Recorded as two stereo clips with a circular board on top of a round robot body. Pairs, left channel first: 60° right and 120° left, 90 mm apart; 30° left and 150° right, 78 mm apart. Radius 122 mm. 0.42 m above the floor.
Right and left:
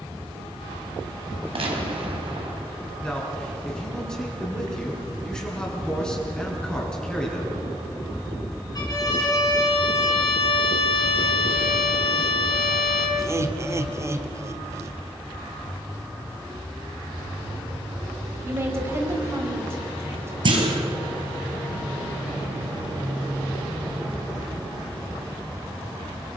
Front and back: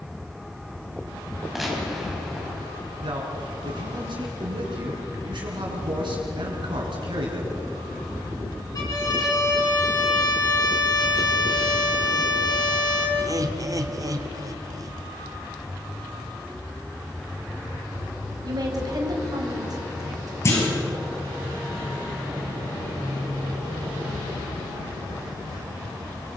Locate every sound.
1.6 s a gunshot: 120° left, 4.5 m
3.0 s a man speaking: 140° right, 5 m
8.8 s a violin: 10° right, 4 m
13.2 s laughter: 175° left, 1.6 m
18.4 s a woman speaking: straight behind, 3.5 m
20.4 s a clunk: 90° left, 3.5 m